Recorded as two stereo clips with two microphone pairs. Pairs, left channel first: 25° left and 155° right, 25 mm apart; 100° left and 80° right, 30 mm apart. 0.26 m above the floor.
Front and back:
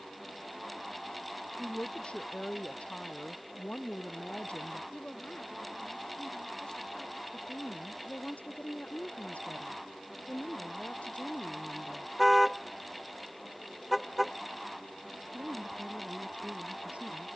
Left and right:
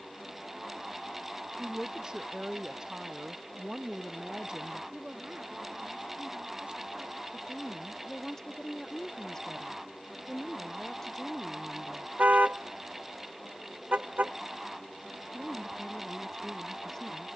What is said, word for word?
You look at your area tire, one would imagine that you will have the family will want to be getting your own things ready. Remember, we're off to Germany on Monday. I don't have to pay more than next week, you see that.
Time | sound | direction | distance
1.6 | a woman speaking | 15° right | ?
4.9 | a woman speaking | 30° right | ?
7.3 | a woman speaking | 25° left | ?
12.2 | a car horn | 70° right | ?
15.3 | a woman speaking | 175° left | ?